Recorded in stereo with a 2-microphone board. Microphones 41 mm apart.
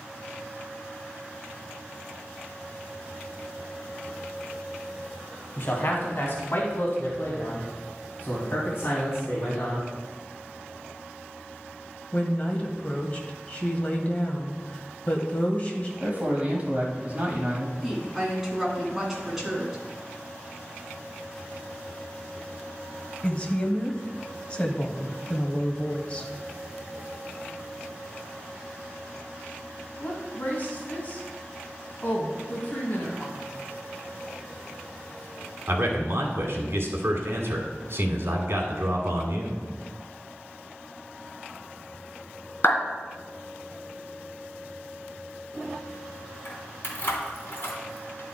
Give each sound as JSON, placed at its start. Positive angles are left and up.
{"t": 5.6, "sound": "a man speaking", "side_deg": 45, "distance_m": 1.8}
{"t": 12.1, "sound": "a woman speaking", "side_deg": 30, "distance_m": 1.5}
{"t": 16.0, "sound": "a man speaking", "side_deg": -30, "distance_m": 2.0}
{"t": 17.8, "sound": "a woman speaking", "side_deg": -5, "distance_m": 3.0}
{"t": 23.2, "sound": "a woman speaking", "side_deg": 25, "distance_m": 1.2}
{"t": 30.0, "sound": "a woman speaking", "side_deg": 35, "distance_m": 2.0}
{"t": 35.7, "sound": "a man speaking", "side_deg": -60, "distance_m": 2.0}
{"t": 42.6, "sound": "a clap", "side_deg": 55, "distance_m": 3.0}
{"t": 46.5, "sound": "keys jangling", "side_deg": 50, "distance_m": 2.0}